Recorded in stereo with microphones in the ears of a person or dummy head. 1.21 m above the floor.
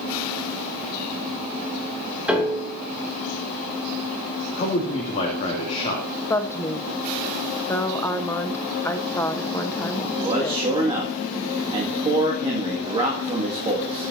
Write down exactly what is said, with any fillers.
Come with me to my friend's shop. Loved me. Well, Armand, I thought at one time. Was sure enough, and poor Henry dropped from his horse.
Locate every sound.
2.3 s a piano: 5° right (ahead or behind), 2.5 m
4.6 s a man speaking: 35° left (ahead or behind), 3 m
6.3 s a woman speaking: 15° left (ahead or behind), 0.8 m
10.1 s a man speaking: 25° right (ahead or behind), 2 m